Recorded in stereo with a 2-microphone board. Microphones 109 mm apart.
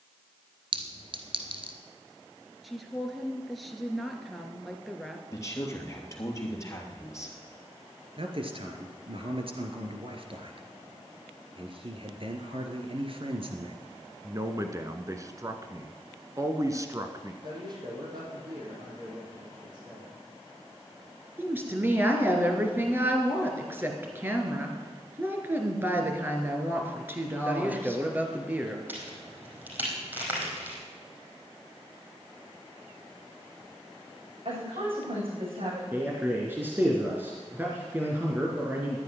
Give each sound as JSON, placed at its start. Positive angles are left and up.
{"t": 0.7, "sound": "a clink", "side_deg": -50, "distance_m": 1.3}
{"t": 2.6, "sound": "a woman speaking", "side_deg": 0, "distance_m": 1.7}
{"t": 5.3, "sound": "a woman speaking", "side_deg": 25, "distance_m": 2.5}
{"t": 8.2, "sound": "a man speaking", "side_deg": -55, "distance_m": 1.9}
{"t": 14.2, "sound": "a man speaking", "side_deg": -30, "distance_m": 1.2}
{"t": 17.4, "sound": "a man speaking", "side_deg": -40, "distance_m": 5.5}
{"t": 21.4, "sound": "a woman speaking", "side_deg": -20, "distance_m": 2.5}
{"t": 27.4, "sound": "a man speaking", "side_deg": -15, "distance_m": 2.0}
{"t": 28.9, "sound": "a crack", "side_deg": -15, "distance_m": 4.5}
{"t": 34.5, "sound": "a woman speaking", "side_deg": -55, "distance_m": 9.0}
{"t": 35.9, "sound": "a man speaking", "side_deg": -20, "distance_m": 1.8}